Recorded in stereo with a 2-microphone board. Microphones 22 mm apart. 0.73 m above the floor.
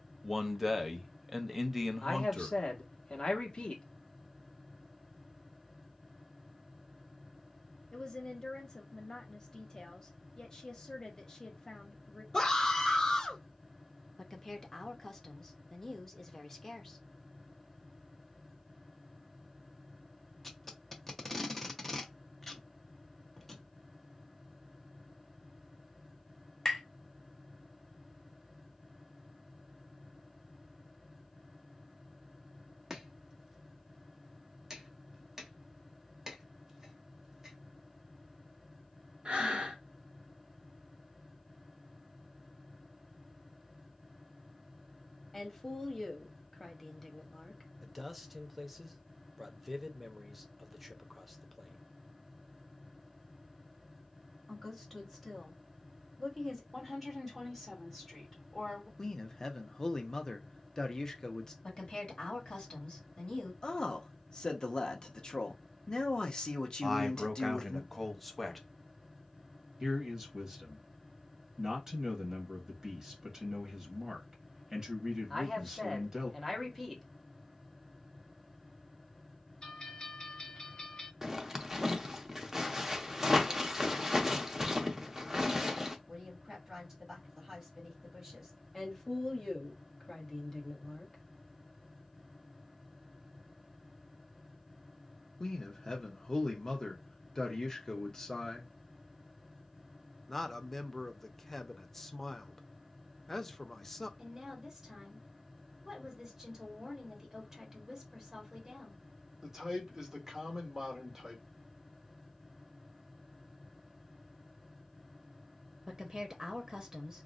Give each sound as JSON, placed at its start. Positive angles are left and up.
{"t": 0.2, "sound": "a man speaking", "side_deg": -10, "distance_m": 0.6}
{"t": 2.0, "sound": "a man speaking", "side_deg": 50, "distance_m": 0.8}
{"t": 7.9, "sound": "a woman speaking", "side_deg": 25, "distance_m": 0.6}
{"t": 12.3, "sound": "a scream", "side_deg": 25, "distance_m": 0.7}
{"t": 14.2, "sound": "a woman speaking", "side_deg": 20, "distance_m": 0.6}
{"t": 20.4, "sound": "tape being pulled", "side_deg": 15, "distance_m": 0.7}
{"t": 26.6, "sound": "tapping", "side_deg": 15, "distance_m": 0.7}
{"t": 32.9, "sound": "chopping", "side_deg": -15, "distance_m": 0.9}
{"t": 39.2, "sound": "breathing", "side_deg": -65, "distance_m": 0.7}
{"t": 45.3, "sound": "a woman speaking", "side_deg": 10, "distance_m": 0.9}
{"t": 47.8, "sound": "a man speaking", "side_deg": -5, "distance_m": 0.5}
{"t": 54.5, "sound": "a woman speaking", "side_deg": 5, "distance_m": 1.4}
{"t": 56.7, "sound": "a woman speaking", "side_deg": -5, "distance_m": 1.4}
{"t": 59.0, "sound": "a man speaking", "side_deg": 25, "distance_m": 0.5}
{"t": 61.6, "sound": "a woman speaking", "side_deg": 50, "distance_m": 1.6}
{"t": 63.6, "sound": "a man speaking", "side_deg": 35, "distance_m": 0.7}
{"t": 66.8, "sound": "a man speaking", "side_deg": 0, "distance_m": 0.7}
{"t": 69.8, "sound": "a man speaking", "side_deg": -20, "distance_m": 1.1}
{"t": 75.3, "sound": "a man speaking", "side_deg": 5, "distance_m": 1.2}
{"t": 79.6, "sound": "a bell", "side_deg": 40, "distance_m": 0.8}
{"t": 81.2, "sound": "a zipper", "side_deg": -15, "distance_m": 0.6}
{"t": 86.1, "sound": "a woman speaking", "side_deg": -25, "distance_m": 1.3}
{"t": 88.7, "sound": "a woman speaking", "side_deg": 25, "distance_m": 0.9}
{"t": 95.4, "sound": "a man speaking", "side_deg": 20, "distance_m": 0.7}
{"t": 100.3, "sound": "a man speaking", "side_deg": 10, "distance_m": 0.5}
{"t": 104.2, "sound": "a woman speaking", "side_deg": -10, "distance_m": 1.4}
{"t": 109.4, "sound": "a man speaking", "side_deg": -20, "distance_m": 1.3}
{"t": 115.9, "sound": "a woman speaking", "side_deg": -30, "distance_m": 0.5}